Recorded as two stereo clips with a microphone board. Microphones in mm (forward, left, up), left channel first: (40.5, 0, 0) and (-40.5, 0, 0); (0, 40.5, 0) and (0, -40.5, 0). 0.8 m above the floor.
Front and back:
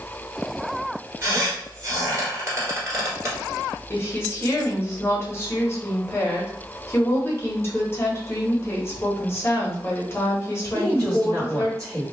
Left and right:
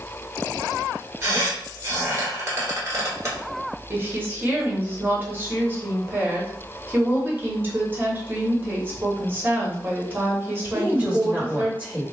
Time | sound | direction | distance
1.2 | a squeak | 135° right | 1.2 m
3.9 | a woman speaking | 40° right | 0.8 m
10.7 | a woman speaking | 155° right | 1.4 m